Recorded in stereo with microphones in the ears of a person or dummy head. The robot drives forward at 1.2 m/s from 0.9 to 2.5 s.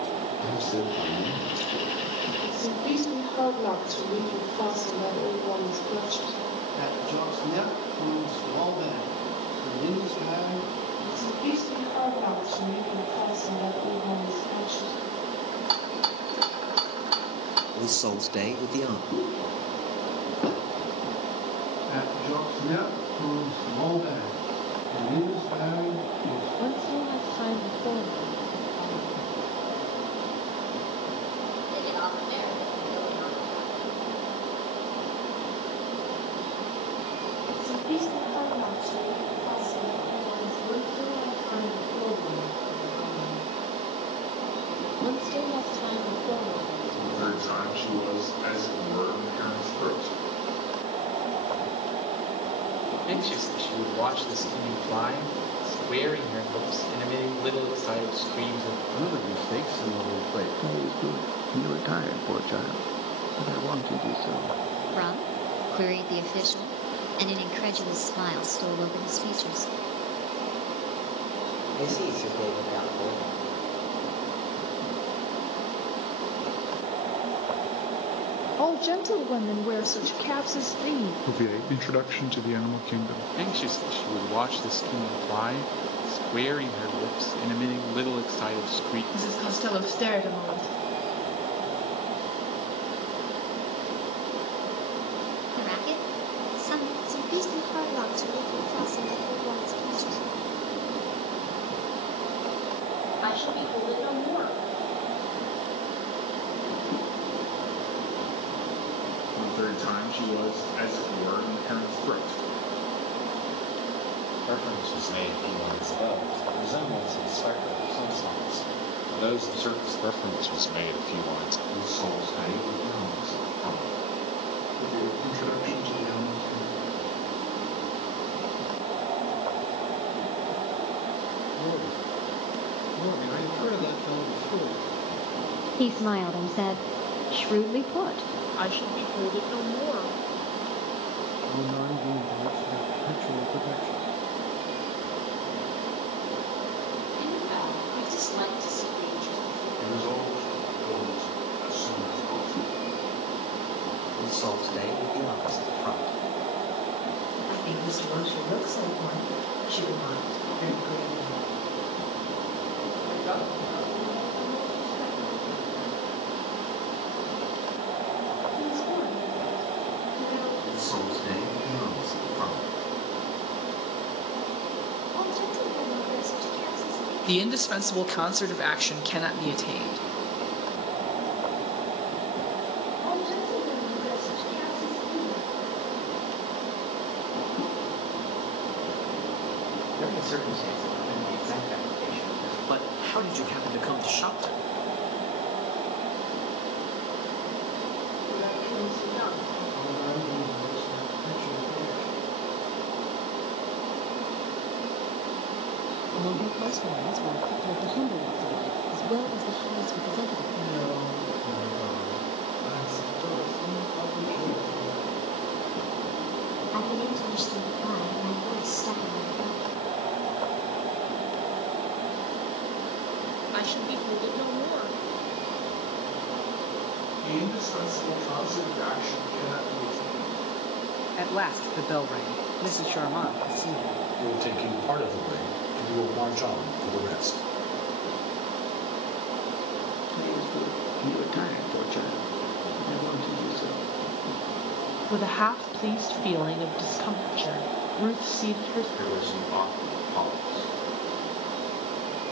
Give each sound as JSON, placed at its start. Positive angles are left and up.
{"t": 0.4, "sound": "a man speaking", "side_deg": 35, "distance_m": 4.0}
{"t": 2.4, "sound": "a woman speaking", "side_deg": 15, "distance_m": 4.5}
{"t": 6.8, "sound": "a man speaking", "side_deg": -55, "distance_m": 4.5}
{"t": 11.0, "sound": "a woman speaking", "side_deg": 40, "distance_m": 8.5}
{"t": 15.5, "sound": "a rattle", "side_deg": -25, "distance_m": 0.7}
{"t": 17.8, "sound": "a man speaking", "side_deg": -55, "distance_m": 0.9}
{"t": 19.1, "sound": "a pop", "side_deg": 15, "distance_m": 8.5}
{"t": 21.9, "sound": "a man speaking", "side_deg": 45, "distance_m": 8.5}
{"t": 26.6, "sound": "a woman speaking", "side_deg": 20, "distance_m": 1.1}
{"t": 31.7, "sound": "a woman speaking", "side_deg": -30, "distance_m": 5.0}
{"t": 37.5, "sound": "a woman speaking", "side_deg": 40, "distance_m": 9.0}
{"t": 40.6, "sound": "a woman speaking", "side_deg": 50, "distance_m": 7.0}
{"t": 45.0, "sound": "a woman speaking", "side_deg": -30, "distance_m": 2.5}
{"t": 47.0, "sound": "a man speaking", "side_deg": 35, "distance_m": 7.5}
{"t": 53.1, "sound": "a man speaking", "side_deg": 5, "distance_m": 4.5}
{"t": 58.9, "sound": "a man speaking", "side_deg": -5, "distance_m": 1.0}
{"t": 60.6, "sound": "a man speaking", "side_deg": -15, "distance_m": 0.5}
{"t": 65.0, "sound": "a woman speaking", "side_deg": -70, "distance_m": 0.7}
{"t": 71.8, "sound": "a man speaking", "side_deg": -20, "distance_m": 5.0}
{"t": 78.6, "sound": "a woman speaking", "side_deg": 20, "distance_m": 0.9}
{"t": 81.3, "sound": "a man speaking", "side_deg": 70, "distance_m": 0.7}
{"t": 83.4, "sound": "a man speaking", "side_deg": 5, "distance_m": 0.6}
{"t": 89.1, "sound": "a woman speaking", "side_deg": 10, "distance_m": 2.0}
{"t": 95.6, "sound": "a woman speaking", "side_deg": -80, "distance_m": 1.5}
{"t": 97.0, "sound": "a woman speaking", "side_deg": -20, "distance_m": 1.0}
{"t": 103.2, "sound": "a woman speaking", "side_deg": 30, "distance_m": 4.0}
{"t": 109.4, "sound": "a man speaking", "side_deg": 55, "distance_m": 1.4}
{"t": 114.5, "sound": "a man speaking", "side_deg": 35, "distance_m": 2.5}
{"t": 120.0, "sound": "a man speaking", "side_deg": 30, "distance_m": 0.7}
{"t": 121.7, "sound": "a man speaking", "side_deg": 0, "distance_m": 5.5}
{"t": 124.8, "sound": "a man speaking", "side_deg": -70, "distance_m": 3.0}
{"t": 131.6, "sound": "a man speaking", "side_deg": 60, "distance_m": 1.6}
{"t": 135.8, "sound": "a woman speaking", "side_deg": 10, "distance_m": 0.5}
{"t": 138.6, "sound": "a woman speaking", "side_deg": 10, "distance_m": 1.2}
{"t": 141.5, "sound": "a man speaking", "side_deg": -45, "distance_m": 0.5}
{"t": 147.2, "sound": "a woman speaking", "side_deg": -70, "distance_m": 2.5}
{"t": 149.8, "sound": "a man speaking", "side_deg": -10, "distance_m": 4.0}
{"t": 154.2, "sound": "a man speaking", "side_deg": 10, "distance_m": 4.5}
{"t": 157.5, "sound": "a woman speaking", "side_deg": 40, "distance_m": 6.5}
{"t": 163.0, "sound": "a woman speaking", "side_deg": -5, "distance_m": 4.0}
{"t": 168.6, "sound": "a woman speaking", "side_deg": 30, "distance_m": 7.5}
{"t": 170.6, "sound": "a man speaking", "side_deg": -5, "distance_m": 6.5}
{"t": 175.1, "sound": "a woman speaking", "side_deg": -60, "distance_m": 4.0}
{"t": 177.3, "sound": "a man speaking", "side_deg": 0, "distance_m": 1.0}
{"t": 183.0, "sound": "a woman speaking", "side_deg": 0, "distance_m": 8.0}
{"t": 190.0, "sound": "a man speaking", "side_deg": 0, "distance_m": 2.0}
{"t": 192.7, "sound": "a man speaking", "side_deg": -80, "distance_m": 1.9}
{"t": 198.3, "sound": "a woman speaking", "side_deg": 45, "distance_m": 5.0}
{"t": 199.7, "sound": "a man speaking", "side_deg": 40, "distance_m": 6.0}
{"t": 206.2, "sound": "a woman speaking", "side_deg": -30, "distance_m": 0.5}
{"t": 210.6, "sound": "a man speaking", "side_deg": -10, "distance_m": 4.0}
{"t": 216.7, "sound": "a woman speaking", "side_deg": 0, "distance_m": 5.0}
{"t": 223.5, "sound": "a woman speaking", "side_deg": -65, "distance_m": 1.1}
{"t": 227.2, "sound": "a man speaking", "side_deg": 15, "distance_m": 7.0}
{"t": 231.2, "sound": "a man speaking", "side_deg": 10, "distance_m": 0.7}
{"t": 234.2, "sound": "a man speaking", "side_deg": -20, "distance_m": 3.5}
{"t": 240.1, "sound": "a man speaking", "side_deg": 65, "distance_m": 2.0}
{"t": 245.1, "sound": "a woman speaking", "side_deg": 10, "distance_m": 0.9}
{"t": 249.0, "sound": "a man speaking", "side_deg": 25, "distance_m": 5.0}